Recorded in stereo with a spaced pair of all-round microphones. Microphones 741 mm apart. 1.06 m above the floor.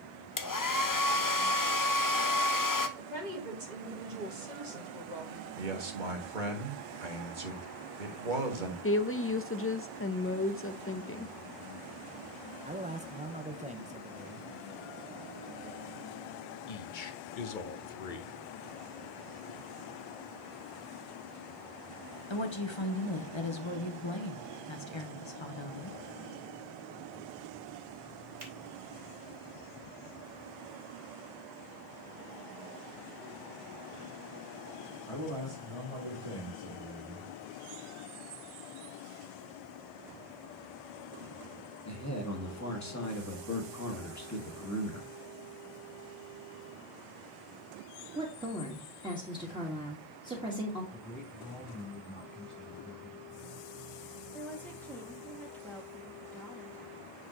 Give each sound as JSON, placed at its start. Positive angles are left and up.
{"t": 0.4, "sound": "a hair dryer", "side_deg": 30, "distance_m": 0.6}
{"t": 3.0, "sound": "a woman speaking", "side_deg": -60, "distance_m": 1.8}
{"t": 5.5, "sound": "a man speaking", "side_deg": -75, "distance_m": 1.7}
{"t": 8.8, "sound": "a woman speaking", "side_deg": 20, "distance_m": 0.6}
{"t": 12.7, "sound": "a man speaking", "side_deg": -10, "distance_m": 0.8}
{"t": 16.7, "sound": "a man speaking", "side_deg": 80, "distance_m": 0.9}
{"t": 22.3, "sound": "a woman speaking", "side_deg": 35, "distance_m": 1.0}
{"t": 28.4, "sound": "a finger snap", "side_deg": -75, "distance_m": 2.5}
{"t": 35.1, "sound": "a man speaking", "side_deg": -40, "distance_m": 2.0}
{"t": 41.9, "sound": "a man speaking", "side_deg": 20, "distance_m": 1.8}
{"t": 48.1, "sound": "a woman speaking", "side_deg": -5, "distance_m": 1.5}
{"t": 50.9, "sound": "a man speaking", "side_deg": 0, "distance_m": 4.5}
{"t": 54.3, "sound": "a woman speaking", "side_deg": 0, "distance_m": 1.9}